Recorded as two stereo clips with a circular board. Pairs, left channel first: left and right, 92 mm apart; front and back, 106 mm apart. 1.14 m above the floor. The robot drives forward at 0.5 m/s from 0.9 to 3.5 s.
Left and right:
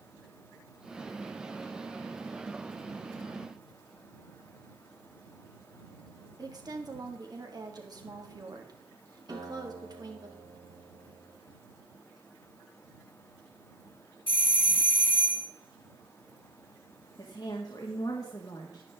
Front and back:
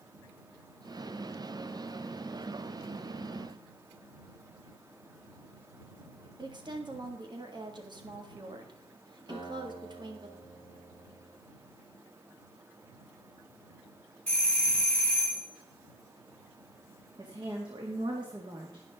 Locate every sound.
6.4 s a woman speaking: 135° right, 1.9 m
9.3 s a guitar: 130° right, 5 m
14.3 s a doorbell: 80° left, 1.6 m
17.2 s a woman speaking: 135° left, 1.9 m